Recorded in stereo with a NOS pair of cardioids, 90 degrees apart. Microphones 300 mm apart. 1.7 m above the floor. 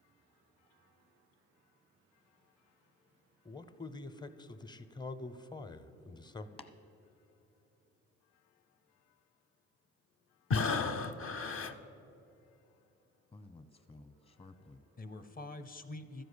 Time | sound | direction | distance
3.5 | a man speaking | 15° left | 0.6 m
6.6 | tapping | 20° left | 0.8 m
10.5 | breathing | 45° left | 0.7 m
13.3 | a man speaking | 20° left | 0.8 m
15.0 | a man speaking | 30° left | 0.7 m